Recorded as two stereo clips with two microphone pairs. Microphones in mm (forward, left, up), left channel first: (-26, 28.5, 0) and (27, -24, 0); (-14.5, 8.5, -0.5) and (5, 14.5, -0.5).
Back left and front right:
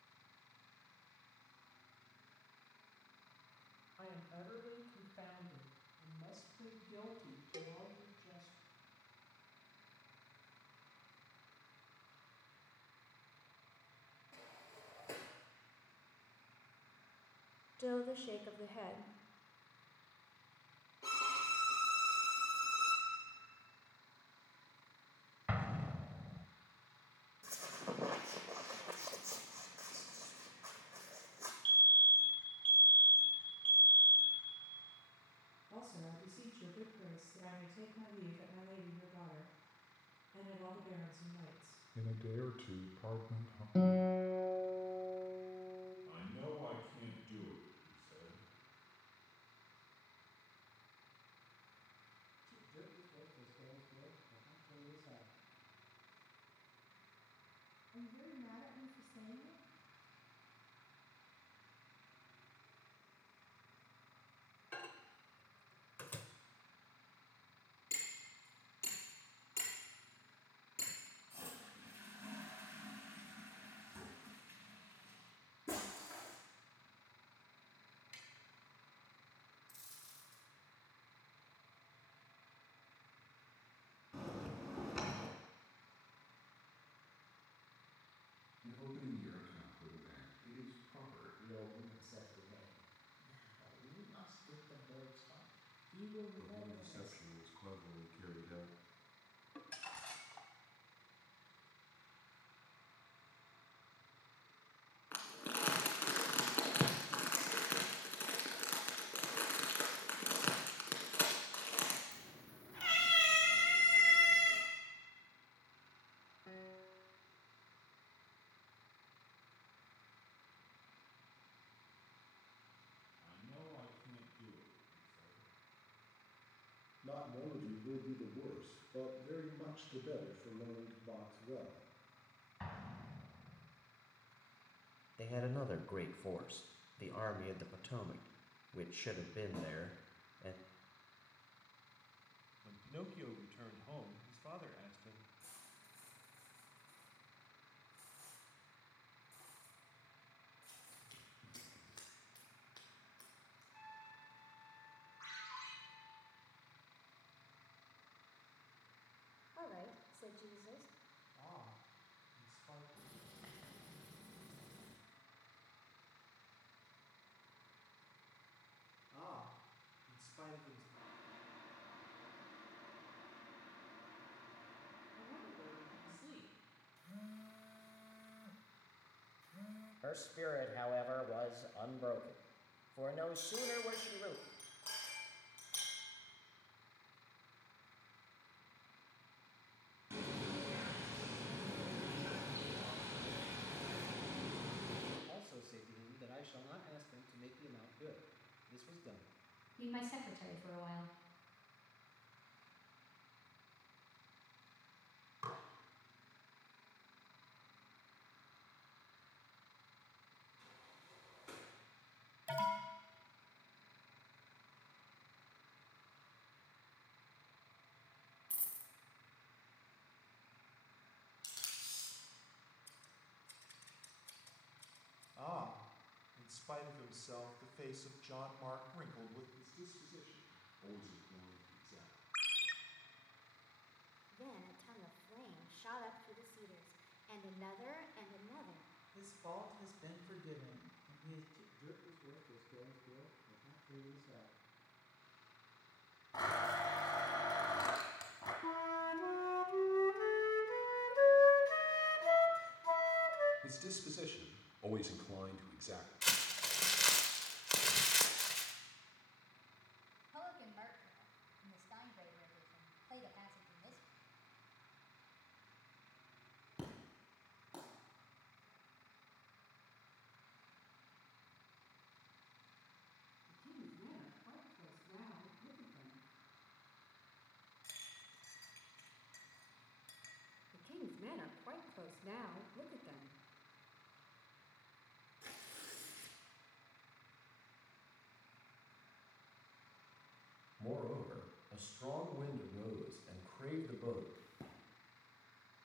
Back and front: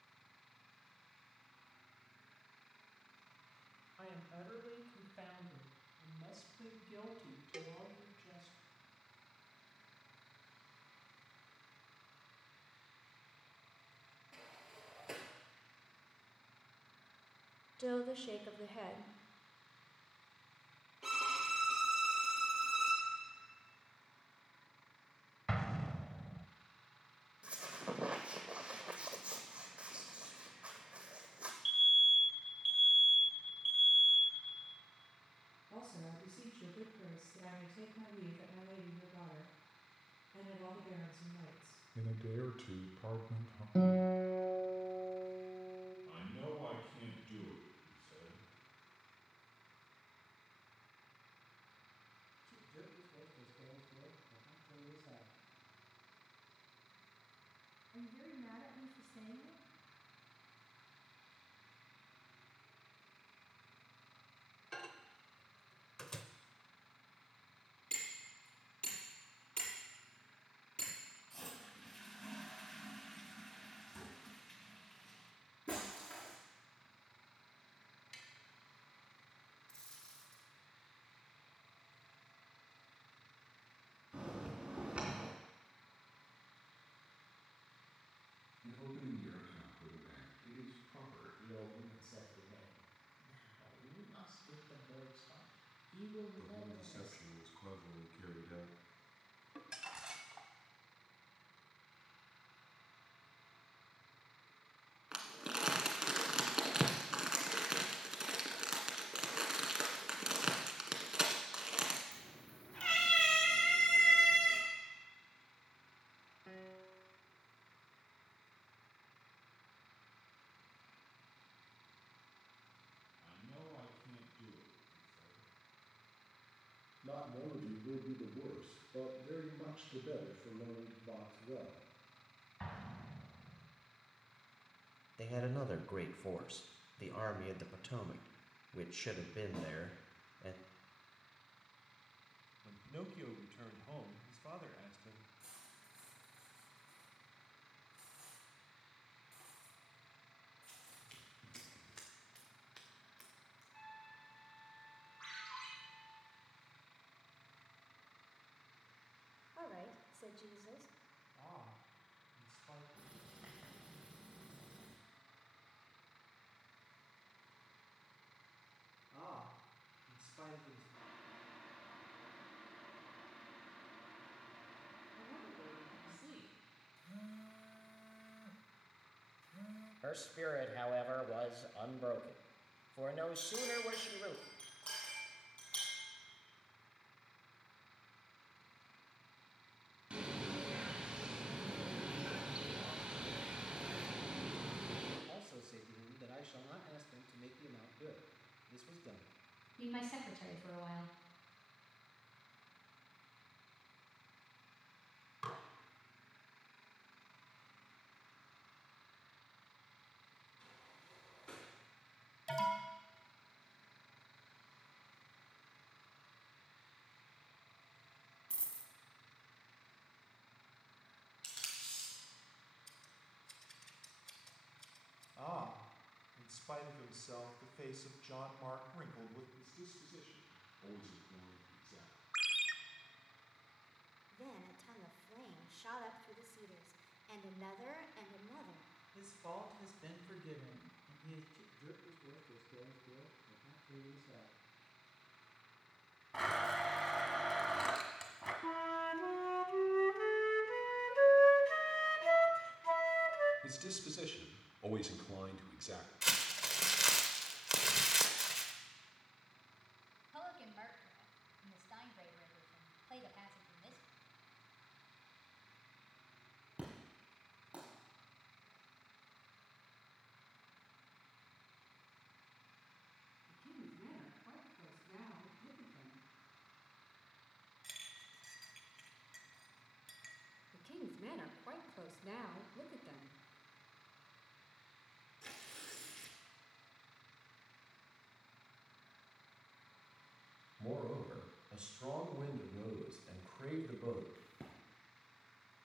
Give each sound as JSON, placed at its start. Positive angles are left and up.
{"t": 4.0, "sound": "a woman speaking", "azimuth_deg": 110, "distance_m": 1.9}
{"t": 7.5, "sound": "a cowbell", "azimuth_deg": -35, "distance_m": 0.9}
{"t": 14.3, "sound": "a sliding door", "azimuth_deg": 90, "distance_m": 2.0}
{"t": 17.8, "sound": "a woman speaking", "azimuth_deg": 160, "distance_m": 1.1}
{"t": 21.0, "sound": "a violin", "azimuth_deg": 90, "distance_m": 5.5}
{"t": 25.5, "sound": "an explosion", "azimuth_deg": -105, "distance_m": 0.6}
{"t": 27.4, "sound": "a squeak", "azimuth_deg": 10, "distance_m": 1.7}
{"t": 31.6, "sound": "a fire alarm", "azimuth_deg": 100, "distance_m": 1.8}
{"t": 35.7, "sound": "a woman speaking", "azimuth_deg": -175, "distance_m": 5.5}
{"t": 42.0, "sound": "a man speaking", "azimuth_deg": 95, "distance_m": 1.0}
{"t": 43.8, "sound": "a guitar", "azimuth_deg": -135, "distance_m": 1.6}
{"t": 46.1, "sound": "a man speaking", "azimuth_deg": -175, "distance_m": 7.0}
{"t": 52.5, "sound": "a man speaking", "azimuth_deg": 140, "distance_m": 2.5}
{"t": 57.9, "sound": "a woman speaking", "azimuth_deg": 140, "distance_m": 3.0}
{"t": 64.7, "sound": "a microwave", "azimuth_deg": 170, "distance_m": 0.7}
{"t": 67.9, "sound": "hammering", "azimuth_deg": -170, "distance_m": 7.0}
{"t": 71.3, "sound": "a toilet flushing", "azimuth_deg": -95, "distance_m": 2.5}
{"t": 75.7, "sound": "breaking glass", "azimuth_deg": -170, "distance_m": 7.0}
{"t": 78.1, "sound": "tapping", "azimuth_deg": -105, "distance_m": 2.0}
{"t": 79.7, "sound": "a dropped coin", "azimuth_deg": -130, "distance_m": 3.0}
{"t": 84.1, "sound": "a bell", "azimuth_deg": 45, "distance_m": 3.0}
{"t": 88.6, "sound": "a man speaking", "azimuth_deg": -130, "distance_m": 5.5}
{"t": 91.4, "sound": "a man speaking", "azimuth_deg": -155, "distance_m": 6.0}
{"t": 96.4, "sound": "a man speaking", "azimuth_deg": -115, "distance_m": 3.0}
{"t": 99.5, "sound": "crumpling", "azimuth_deg": 65, "distance_m": 1.3}
{"t": 105.1, "sound": "crumpling", "azimuth_deg": 75, "distance_m": 1.7}
{"t": 112.1, "sound": "a cat meowing", "azimuth_deg": -150, "distance_m": 3.0}
{"t": 116.5, "sound": "a piano", "azimuth_deg": 115, "distance_m": 0.8}
{"t": 123.2, "sound": "a man speaking", "azimuth_deg": 125, "distance_m": 2.5}
{"t": 127.0, "sound": "a man speaking", "azimuth_deg": 55, "distance_m": 4.5}
{"t": 132.6, "sound": "an explosion", "azimuth_deg": -145, "distance_m": 2.0}
{"t": 135.2, "sound": "a man speaking", "azimuth_deg": 165, "distance_m": 1.1}
{"t": 139.5, "sound": "a snare drum", "azimuth_deg": -165, "distance_m": 3.0}
{"t": 142.6, "sound": "a man speaking", "azimuth_deg": 20, "distance_m": 1.2}
{"t": 145.4, "sound": "cutlery clinking", "azimuth_deg": 80, "distance_m": 4.0}
{"t": 150.7, "sound": "footsteps", "azimuth_deg": 155, "distance_m": 4.5}
{"t": 153.7, "sound": "a trumpet", "azimuth_deg": -155, "distance_m": 6.5}
{"t": 155.2, "sound": "a ringtone", "azimuth_deg": -175, "distance_m": 4.5}
{"t": 159.6, "sound": "a woman speaking", "azimuth_deg": 135, "distance_m": 1.3}
{"t": 161.3, "sound": "a man speaking", "azimuth_deg": 155, "distance_m": 2.5}
{"t": 162.9, "sound": "writing", "azimuth_deg": 35, "distance_m": 4.5}
{"t": 169.1, "sound": "a man speaking", "azimuth_deg": 50, "distance_m": 4.5}
{"t": 170.9, "sound": "boiling", "azimuth_deg": 170, "distance_m": 4.0}
{"t": 175.2, "sound": "a woman speaking", "azimuth_deg": 60, "distance_m": 5.0}
{"t": 177.0, "sound": "a phone buzzing", "azimuth_deg": -135, "distance_m": 1.4}
{"t": 180.0, "sound": "a man speaking", "azimuth_deg": 115, "distance_m": 1.2}
{"t": 183.3, "sound": "a clink", "azimuth_deg": -165, "distance_m": 7.0}
{"t": 190.1, "sound": "a bird", "azimuth_deg": 10, "distance_m": 2.0}
{"t": 195.3, "sound": "a man speaking", "azimuth_deg": 25, "distance_m": 1.5}
{"t": 199.8, "sound": "a woman speaking", "azimuth_deg": -165, "distance_m": 2.5}
{"t": 205.4, "sound": "dishes clattering", "azimuth_deg": -95, "distance_m": 1.7}
{"t": 210.6, "sound": "a sliding door", "azimuth_deg": -135, "distance_m": 4.0}
{"t": 212.5, "sound": "an alarm", "azimuth_deg": -110, "distance_m": 3.0}
{"t": 218.5, "sound": "a dropped coin", "azimuth_deg": -155, "distance_m": 0.8}
{"t": 221.4, "sound": "tape being pulled", "azimuth_deg": 155, "distance_m": 3.0}
{"t": 222.9, "sound": "scissors", "azimuth_deg": -105, "distance_m": 1.3}
{"t": 225.4, "sound": "a man speaking", "azimuth_deg": -130, "distance_m": 1.9}
{"t": 229.6, "sound": "a man speaking", "azimuth_deg": -170, "distance_m": 6.5}
{"t": 232.3, "sound": "a ringtone", "azimuth_deg": 80, "distance_m": 0.6}
{"t": 234.3, "sound": "a woman speaking", "azimuth_deg": 95, "distance_m": 1.1}
{"t": 239.1, "sound": "a woman speaking", "azimuth_deg": -15, "distance_m": 1.5}
{"t": 241.5, "sound": "a man speaking", "azimuth_deg": 105, "distance_m": 3.0}
{"t": 246.3, "sound": "a blender", "azimuth_deg": 125, "distance_m": 1.6}
{"t": 248.6, "sound": "a flute", "azimuth_deg": 150, "distance_m": 1.0}
{"t": 253.6, "sound": "a man speaking", "azimuth_deg": -25, "distance_m": 1.3}
{"t": 256.2, "sound": "crumpling", "azimuth_deg": 55, "distance_m": 1.0}
{"t": 260.3, "sound": "a woman speaking", "azimuth_deg": -25, "distance_m": 1.7}
{"t": 266.8, "sound": "an explosion", "azimuth_deg": 35, "distance_m": 4.5}
{"t": 273.5, "sound": "a woman speaking", "azimuth_deg": 155, "distance_m": 3.0}
{"t": 277.8, "sound": "a clink", "azimuth_deg": 100, "distance_m": 1.4}
{"t": 280.7, "sound": "a woman speaking", "azimuth_deg": -70, "distance_m": 1.2}
{"t": 285.4, "sound": "tearing paper", "azimuth_deg": -105, "distance_m": 1.8}
{"t": 290.8, "sound": "a man speaking", "azimuth_deg": 15, "distance_m": 2.0}
{"t": 294.4, "sound": "a crack", "azimuth_deg": 170, "distance_m": 3.0}